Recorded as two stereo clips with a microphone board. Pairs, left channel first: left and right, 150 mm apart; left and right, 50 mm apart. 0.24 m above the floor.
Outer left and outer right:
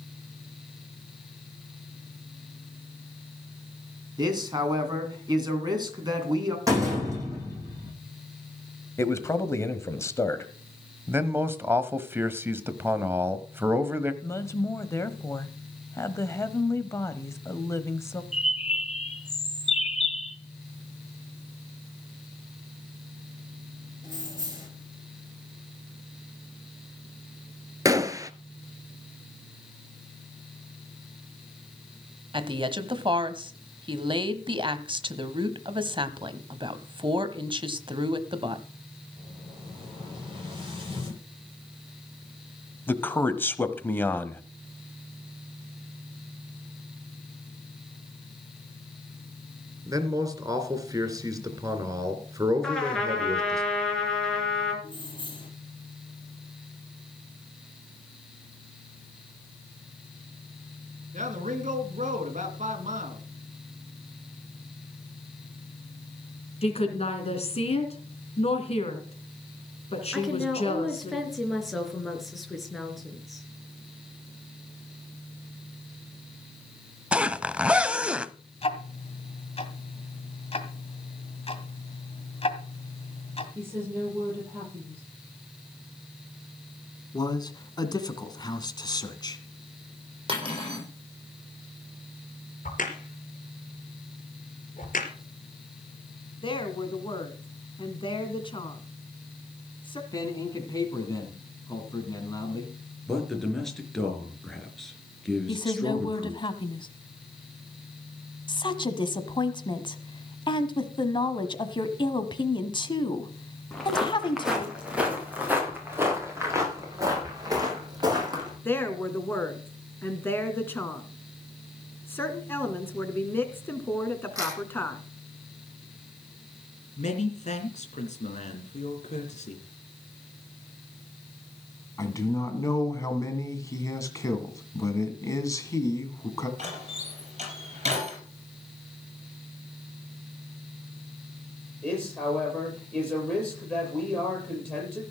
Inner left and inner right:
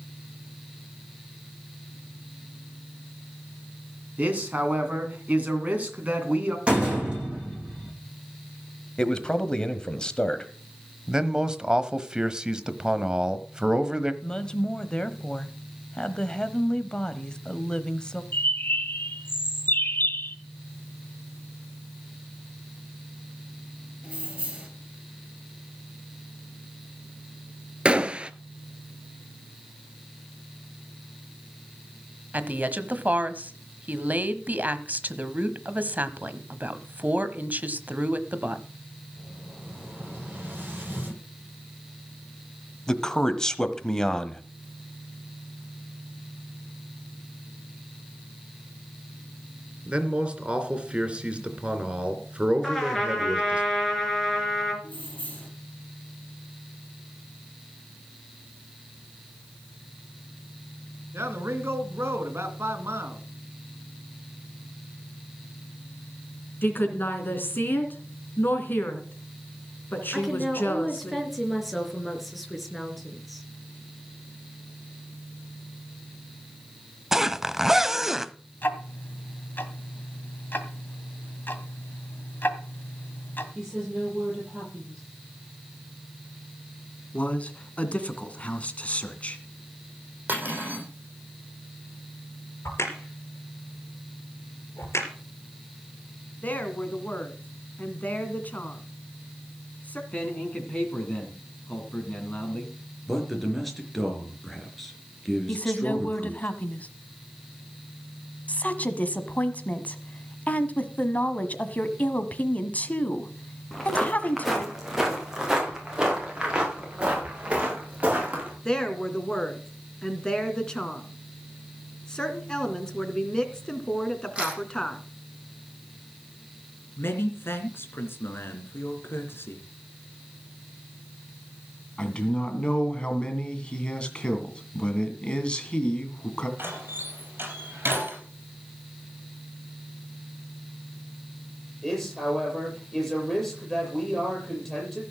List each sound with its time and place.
4.2 s a man speaking: 30° right (ahead or behind), 2.5 m
6.7 s a door slam: 25° right (ahead or behind), 10 m
9.0 s a man speaking: 20° left (ahead or behind), 1.3 m
11.1 s a man speaking: 15° right (ahead or behind), 1.0 m
14.2 s a woman speaking: 20° left (ahead or behind), 1.0 m
18.3 s a bird: 45° left (ahead or behind), 1.1 m
24.0 s keys jangling: 25° right (ahead or behind), 3 m
27.9 s a gunshot: 20° right (ahead or behind), 0.7 m
32.3 s a woman speaking: 35° right (ahead or behind), 1.1 m
39.2 s an explosion: 30° right (ahead or behind), 10 m
42.9 s a man speaking: 15° left (ahead or behind), 1.0 m
49.9 s a man speaking: 20° right (ahead or behind), 2.5 m
52.6 s a trumpet: 5° left (ahead or behind), 4.5 m
54.8 s keys jangling: 30° left (ahead or behind), 4.5 m
61.1 s a man speaking: 55° right (ahead or behind), 2.5 m
66.6 s a woman speaking: 45° left (ahead or behind), 3 m
70.1 s a woman speaking: centre (ahead or behind), 3.5 m
77.1 s a zipper: 10° right (ahead or behind), 0.6 m
78.6 s ticking: 40° left (ahead or behind), 2 m
83.5 s a woman speaking: 15° right (ahead or behind), 9 m
87.1 s a man speaking: 30° left (ahead or behind), 1.9 m
90.3 s cutlery clinking: 35° right (ahead or behind), 7 m
92.7 s a crack: 60° left (ahead or behind), 4 m
96.4 s a woman speaking: 35° left (ahead or behind), 2 m
100.1 s a man speaking: 25° left (ahead or behind), 3 m
103.1 s a man speaking: centre (ahead or behind), 4 m
105.5 s a woman speaking: 30° left (ahead or behind), 1.3 m
108.5 s a woman speaking: 30° left (ahead or behind), 1.4 m
113.7 s footsteps: centre (ahead or behind), 5 m; by 118.5 s 30° right (ahead or behind), 8 m
118.7 s a woman speaking: 15° left (ahead or behind), 2 m
124.3 s a camera shutter: 20° right (ahead or behind), 7.5 m
127.0 s a man speaking: 50° left (ahead or behind), 3 m
132.0 s a man speaking: 20° left (ahead or behind), 2 m
136.6 s a door slam: 45° right (ahead or behind), 5 m
141.8 s a man speaking: 5° left (ahead or behind), 7.5 m